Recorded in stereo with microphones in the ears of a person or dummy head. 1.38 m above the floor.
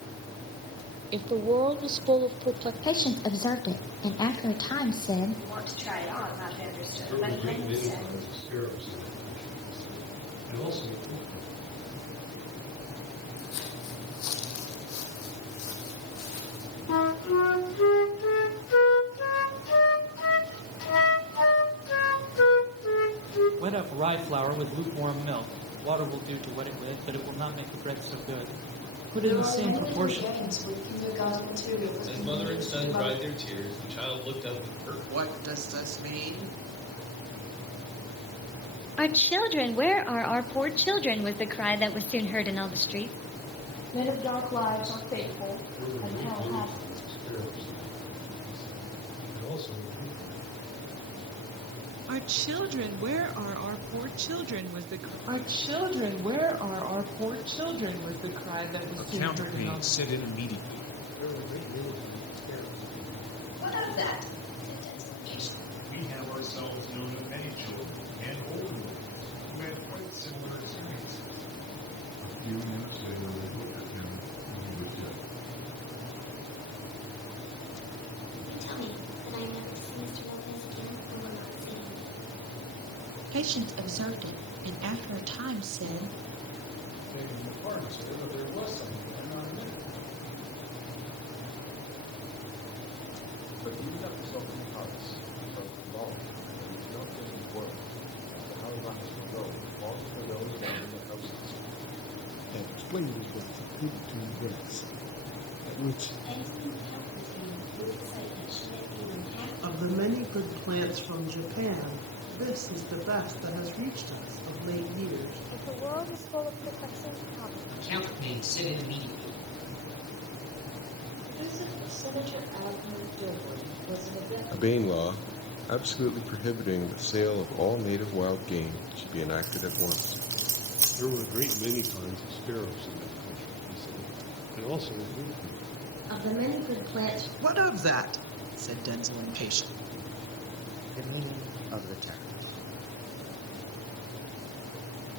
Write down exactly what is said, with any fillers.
If the world was full of foolish, what patience observed it, and after a time said, want to try it on, not to understand. But then said, and also, wet up rye flour with lukewarm milk. Water will do to wet it with, but it will not make the bread so good. Put in the same proportion. Then mother and son dried their tears. The child looked up at her. What does this mean? Our children, where are our poor children? Was the cry that was soon heard in all the streets. Men of dark lives are faithful, and hell happens. Our children, where are our poor children? Was the cry. Our children, where are our poor children? Was the cry that was soon heard in all the streets. Said it immediately. What of that? We have ourselves known of many children and older ones who had quite similar experiences. A few minutes later, they looked at him and he was dead. Tell me that I never see Mister Lopez again or will not see him. Patience observed it, and after a time said, in the pharmacy, but there was something going on there. But you have yourself in the house, because the law, and you don't get any work. How is not to go? All for those down in the houses. And persuaded them to keep to grace. At which of the many good plants from Japan, this is the best that has reached us of late years. If the world is full of perplexing problems, counterpane sit in immediately. Visit Senator Admiral Dilworth was an event. A Bain law, absolutely prohibiting the sale of all native wild game, should be enacted at once. There were a great many kinds of sparrows in that country, he said, and also of woodpecker. Of the many good plants. What of that? Said Denzel impatiently. The meaning of the text.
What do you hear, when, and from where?
1.1 s a woman speaking: 30° right (ahead or behind), 0.7 m
2.8 s a woman speaking: 25° left (ahead or behind), 1.7 m
5.4 s a woman speaking: 5° left (ahead or behind), 9 m
7.1 s a man speaking: centre (ahead or behind), 9 m
13.4 s footsteps: 45° left (ahead or behind), 2 m; by 16.7 s 55° left (ahead or behind), 5 m
16.9 s a flute: 65° left (ahead or behind), 0.9 m
23.6 s a man speaking: 35° right (ahead or behind), 1.5 m
29.2 s a woman speaking: 70° left (ahead or behind), 6.5 m
32.1 s a man speaking: centre (ahead or behind), 5.5 m
35.1 s a woman speaking: 75° right (ahead or behind), 2.5 m
39.0 s a woman speaking: 5° left (ahead or behind), 1.0 m
43.9 s a woman speaking: 20° left (ahead or behind), 2.5 m
45.8 s a man speaking: 30° left (ahead or behind), 6.5 m
52.1 s a woman speaking: 65° right (ahead or behind), 0.7 m
55.3 s a woman speaking: 25° right (ahead or behind), 1.9 m
59.0 s a man speaking: 85° left, 1.0 m
61.2 s a man speaking: 75° left (ahead or behind), 1.4 m
63.6 s a woman speaking: 65° left (ahead or behind), 8.5 m
65.9 s a man speaking: 5° left (ahead or behind), 7.5 m
72.2 s a man speaking: 15° left (ahead or behind), 8.5 m
78.5 s a woman speaking: 65° left (ahead or behind), 6.5 m
83.3 s a woman speaking: 75° right (ahead or behind), 2 m
87.1 s a man speaking: 40° left (ahead or behind), 6.5 m
93.6 s a man speaking: 30° left (ahead or behind), 2.5 m
100.6 s whispering: 30° right (ahead or behind), 2 m
102.5 s a man speaking: 40° left (ahead or behind), 1.2 m
106.2 s a woman speaking: 30° left (ahead or behind), 7.5 m
109.6 s a woman speaking: 85° right, 1.9 m
115.5 s a woman speaking: 15° left (ahead or behind), 0.9 m
117.7 s a man speaking: 75° left (ahead or behind), 8 m
121.3 s a woman speaking: 30° right (ahead or behind), 4 m
124.5 s a man speaking: 35° left (ahead or behind), 0.9 m
129.4 s keys jangling: 15° right (ahead or behind), 1.3 m
131.0 s a man speaking: centre (ahead or behind), 1.0 m
136.1 s a woman speaking: 80° right, 2.5 m
137.4 s a woman speaking: 80° right, 1.1 m
140.9 s a man speaking: 15° right (ahead or behind), 1.4 m